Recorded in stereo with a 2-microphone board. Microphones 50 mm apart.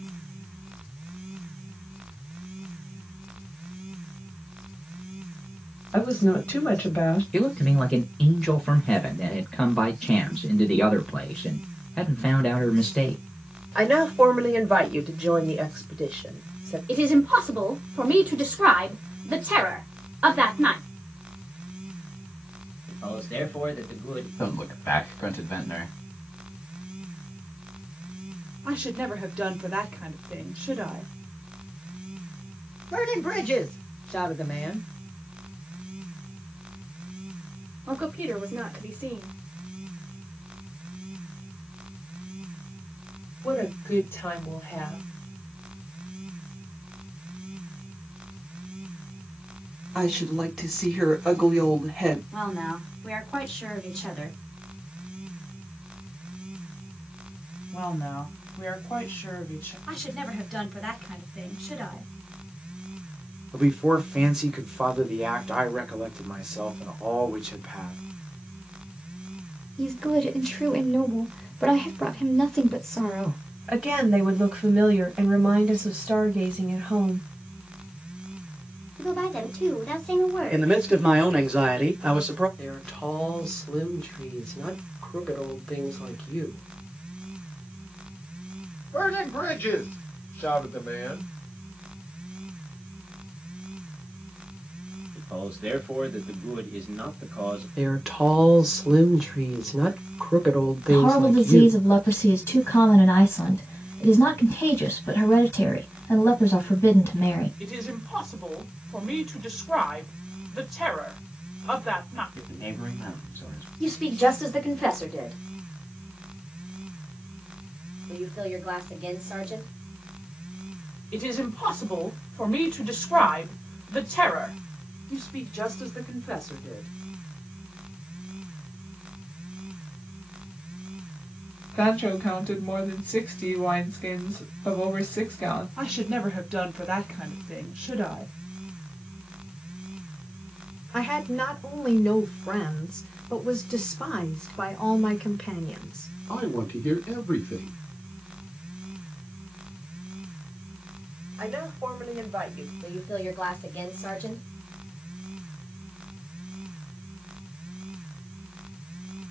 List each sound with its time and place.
5.9 s a woman speaking: 30° left (ahead or behind), 1.3 m
7.3 s a man speaking: 10° left (ahead or behind), 0.8 m
13.8 s a woman speaking: 10° right (ahead or behind), 1.2 m
16.9 s a woman speaking: 30° right (ahead or behind), 1.3 m
22.9 s a man speaking: 30° left (ahead or behind), 1.5 m
24.4 s a man speaking: 50° left (ahead or behind), 1.9 m
28.6 s a woman speaking: 20° right (ahead or behind), 0.8 m
32.9 s a man speaking: 25° left (ahead or behind), 0.8 m
37.9 s a woman speaking: 30° right (ahead or behind), 1.5 m
43.4 s a woman speaking: 50° left (ahead or behind), 1.6 m
50.0 s a woman speaking: centre (ahead or behind), 1.3 m
52.3 s a woman speaking: centre (ahead or behind), 1.9 m
57.7 s a woman speaking: 45° left (ahead or behind), 1.9 m
59.9 s a woman speaking: 5° left (ahead or behind), 2.0 m
63.5 s a man speaking: 10° right (ahead or behind), 0.9 m
69.8 s a woman speaking: 5° left (ahead or behind), 0.8 m
73.7 s a woman speaking: 15° right (ahead or behind), 1.2 m
79.0 s a woman speaking: 15° left (ahead or behind), 1.4 m
80.5 s a man speaking: 20° right (ahead or behind), 0.9 m
82.6 s a woman speaking: 20° left (ahead or behind), 1.4 m
88.9 s a man speaking: 40° left (ahead or behind), 1.7 m
95.2 s a man speaking: 20° right (ahead or behind), 1.2 m
97.8 s a woman speaking: 5° right (ahead or behind), 1.1 m
100.9 s a woman speaking: 60° left (ahead or behind), 1.8 m
107.6 s a woman speaking: 5° right (ahead or behind), 1.4 m
112.3 s a man speaking: 55° left (ahead or behind), 1.6 m
113.8 s a woman speaking: 10° left (ahead or behind), 1.5 m
118.1 s a woman speaking: 15° right (ahead or behind), 1.4 m
121.1 s a woman speaking: 20° left (ahead or behind), 1.5 m
125.1 s a woman speaking: 15° left (ahead or behind), 1.6 m
131.8 s a woman speaking: 30° left (ahead or behind), 1.8 m
135.8 s a woman speaking: 15° right (ahead or behind), 1.4 m
140.9 s a woman speaking: 15° left (ahead or behind), 0.8 m
146.3 s a man speaking: 45° left (ahead or behind), 2.0 m
151.4 s a woman speaking: 35° right (ahead or behind), 1.1 m
152.8 s a woman speaking: 30° left (ahead or behind), 1.2 m